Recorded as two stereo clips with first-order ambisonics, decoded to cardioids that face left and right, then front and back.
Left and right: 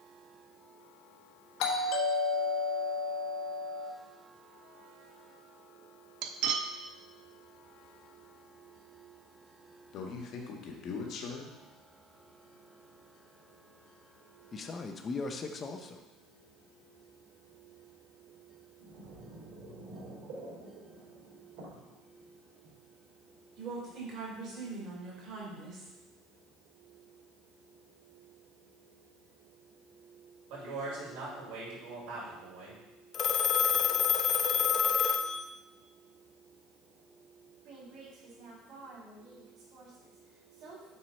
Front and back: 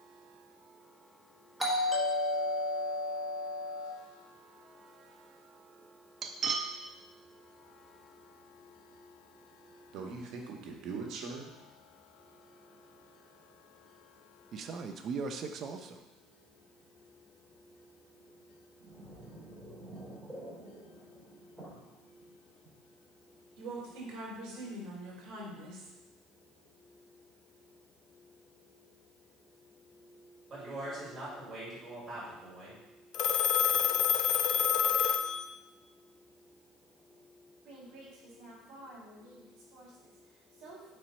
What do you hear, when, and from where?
1.6 s a doorbell: 95° left, 1.2 m
6.2 s cutlery clinking: 120° right, 0.6 m
9.9 s a man speaking: 140° left, 1.1 m
14.5 s a man speaking: 145° left, 0.6 m
18.8 s a splash: 95° right, 3.5 m
23.6 s a woman speaking: 140° right, 3 m
30.5 s a man speaking: 105° right, 4.5 m
33.1 s a phone ringing: 35° left, 0.5 m
37.6 s a woman speaking: 130° right, 4 m